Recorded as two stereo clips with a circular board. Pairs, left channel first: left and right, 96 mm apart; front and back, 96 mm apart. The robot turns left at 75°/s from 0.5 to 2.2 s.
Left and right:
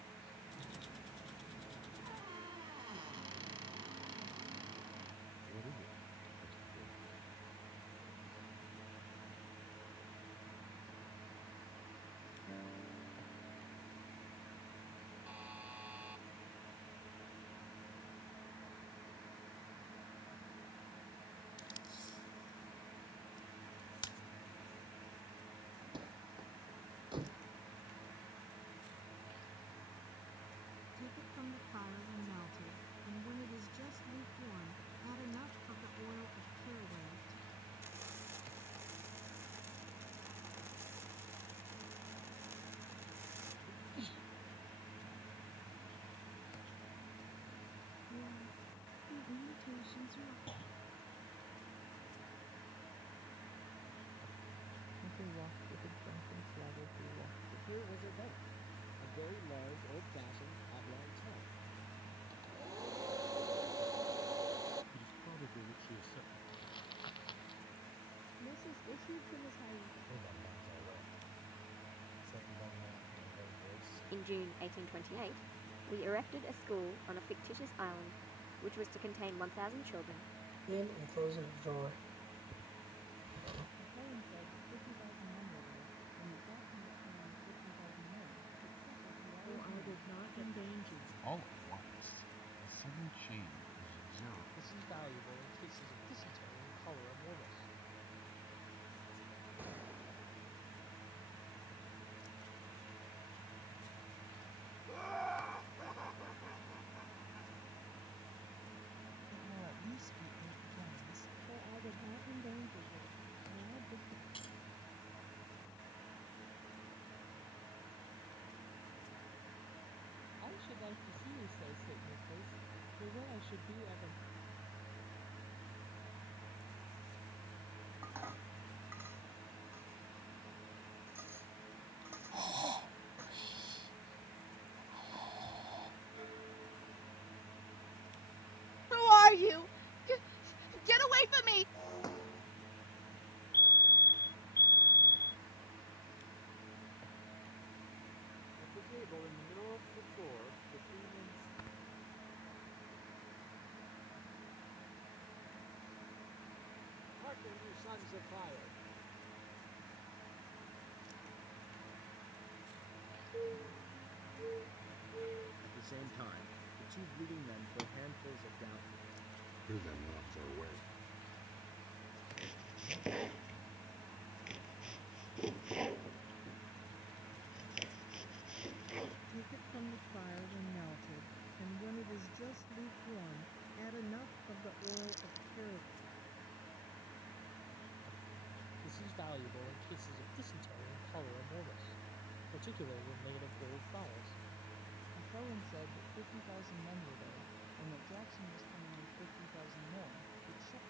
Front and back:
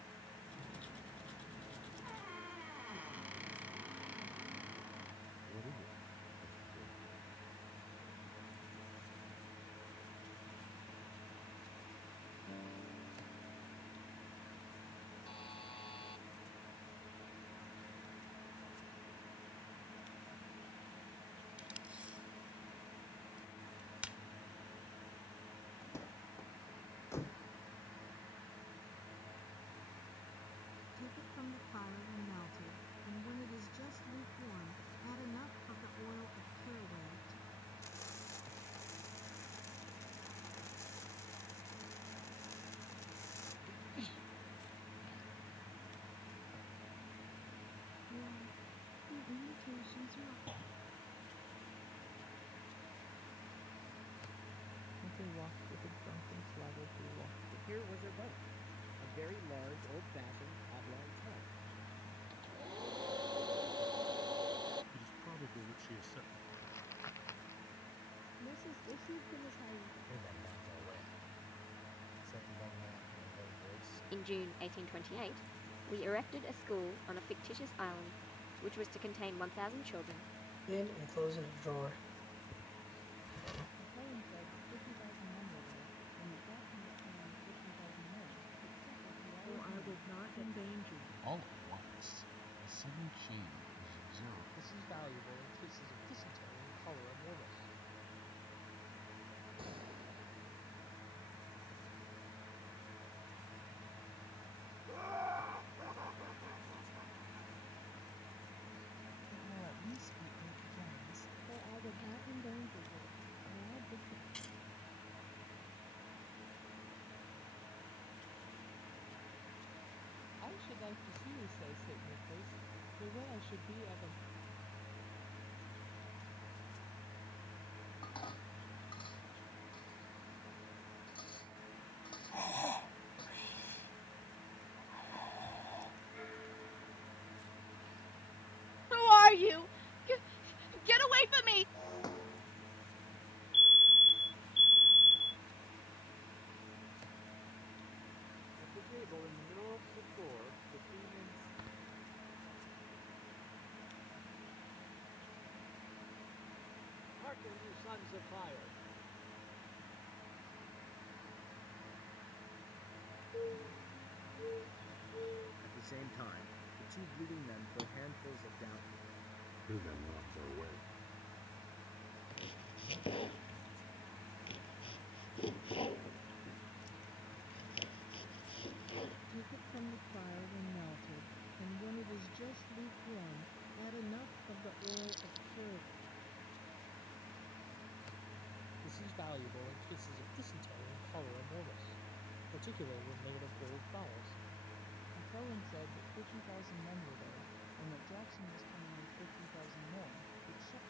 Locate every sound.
2.0 s a squeak: 95° right; by 5.2 s 110° right
5.5 s a man speaking: 115° right
12.5 s a guitar: 20° left
15.3 s a buzzer: 15° right
21.6 s tape being pulled: 110° left
25.8 s a door slam: 60° right
31.0 s a woman speaking: 45° right
37.8 s frying: 40° right
43.7 s a sneeze: 80° right
48.1 s a woman speaking: 75° left
50.5 s a clunk: 105° left
55.0 s a woman speaking: 90° right
57.7 s a man speaking: 115° left
62.3 s a hair dryer: 140° right
64.9 s a man speaking: 90° left
66.5 s crumpling: 60° left
68.4 s a woman speaking: 45° left
70.1 s a man speaking: 80° right
74.1 s a woman speaking: 70° right
80.7 s a drawer: 90° right
83.8 s a woman speaking: 65° right
89.5 s a woman speaking: 70° left
91.2 s a man speaking: 160° left
94.5 s a man speaking: 45° left
99.6 s a gunshot: 160° right
104.9 s laughter: 175° left
109.3 s a woman speaking: 50° right
111.5 s a woman speaking: 65° right
114.3 s keys jangling: 80° left
120.4 s a woman speaking: 80° right
128.0 s dishes clattering: 25° right
132.3 s breathing: 65° right
136.1 s a bell: 75° right
138.9 s a shout: 60° left
141.7 s breaking glass: 45° left
143.5 s a fire alarm: 105° left
148.6 s a man speaking: 135° left
151.6 s snoring: 145° left
157.2 s a man speaking: 70° right
163.3 s a bird: 30° right
165.6 s a man speaking: 50° right
167.8 s a pop: 175° right
169.7 s a man speaking: 170° right
172.3 s chopping: 10° right
179.3 s a woman speaking: 30° left
184.8 s crumpling: 150° left
188.8 s a man speaking: 45° left
195.2 s a woman speaking: 40° right